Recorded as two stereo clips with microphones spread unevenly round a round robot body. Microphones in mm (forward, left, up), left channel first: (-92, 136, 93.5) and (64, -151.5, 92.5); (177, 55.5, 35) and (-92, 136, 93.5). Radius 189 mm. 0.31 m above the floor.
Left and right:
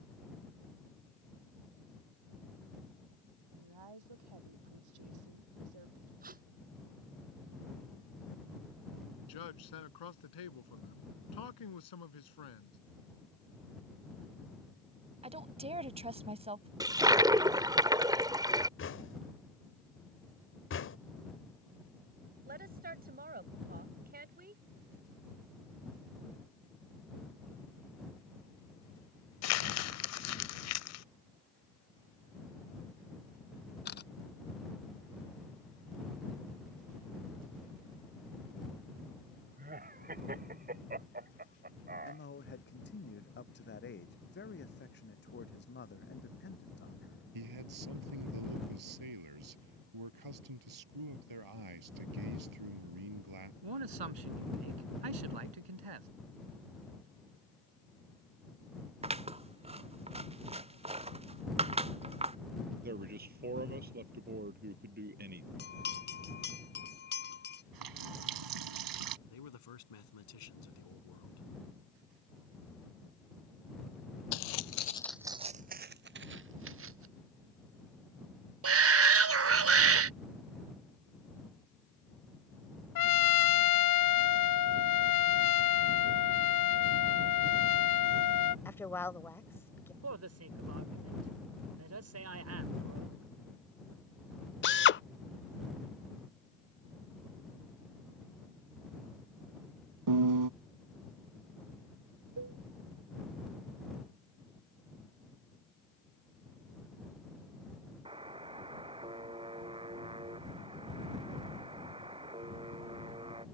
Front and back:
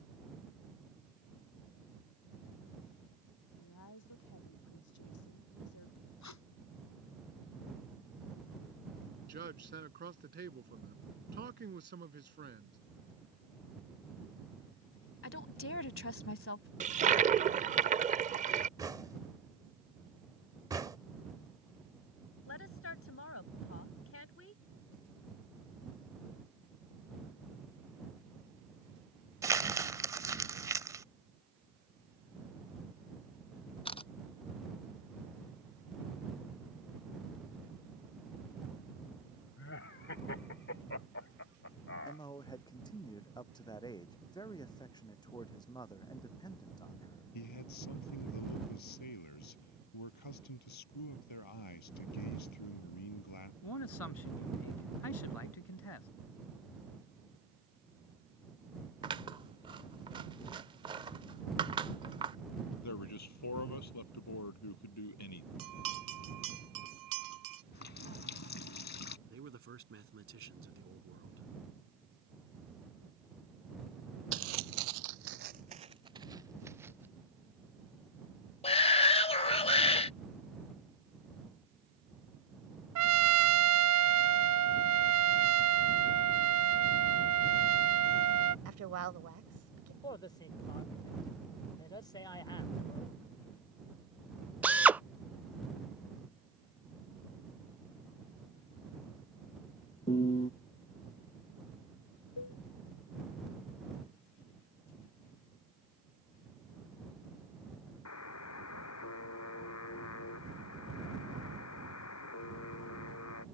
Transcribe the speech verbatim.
And as the captain was chasing the Judge sat across the table from them, talking with some of his friends. I don't dare to trust myself. Let us start tomorrow, Papa, can't we? Emo had continued up to that age, very affectionate toward his mother and dependent on her. He had something of those sailors who were accustomed to screw up their eyes to gaze through marine glass. One assumption you make, I should like to contest. There were just four of us left aboard who could do anything. They were the first mathematicians of the old world. After a while, the wax began. For the sake of argument, let us say I am.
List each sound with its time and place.
3.6 s a woman speaking: 55° right
6.2 s tape being pulled: 5° left
9.3 s a man speaking: 110° left
15.2 s a woman speaking: 10° left
16.8 s a toilet flushing: 130° right
18.8 s knocking: 80° left
22.5 s a woman speaking: straight ahead
29.4 s crumpling: 80° left
33.9 s a camera shutter: 55° left
39.6 s laughter: 5° right
42.0 s a man speaking: 60° left
47.3 s a man speaking: 35° right
53.6 s a man speaking: 55° right
59.0 s scissors: 115° right
62.8 s a man speaking: straight ahead
65.6 s a bell: 175° left
67.7 s a running tap: 70° right
69.3 s a man speaking: 120° left
74.3 s footsteps: 125° left; by 77.1 s 115° right
78.6 s a shout: 55° right
83.0 s a trumpet: 140° left
88.7 s a woman speaking: 160° right
90.0 s a woman speaking: 75° right
94.6 s a drill: 70° left
100.1 s a piano: 95° right
102.4 s a cowbell: 15° right
108.0 s a buzzer: 15° left